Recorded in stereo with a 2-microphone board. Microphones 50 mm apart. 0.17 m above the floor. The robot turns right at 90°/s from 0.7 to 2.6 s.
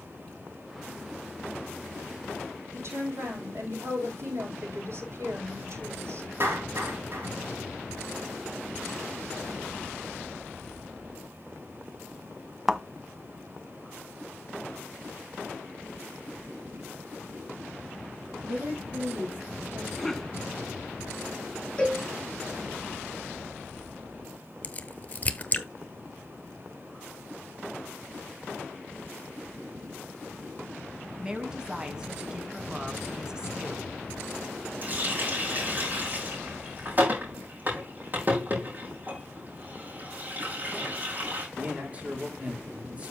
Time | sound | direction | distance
2.7 | a woman speaking | 65° right (ahead or behind) | 6.5 m
6.4 | a clap | 55° right (ahead or behind) | 5 m
12.7 | a thud | 10° right (ahead or behind) | 0.6 m
18.4 | a woman speaking | 40° right (ahead or behind) | 4.5 m
20.0 | a cough | 10° left (ahead or behind) | 1.5 m
21.8 | a cowbell | 20° left (ahead or behind) | 6.5 m
24.6 | a crack | 30° left (ahead or behind) | 0.9 m
31.2 | a woman speaking | 15° right (ahead or behind) | 1.2 m
34.8 | a running tap | 35° right (ahead or behind) | 5.5 m
41.6 | a man speaking | 25° right (ahead or behind) | 4.5 m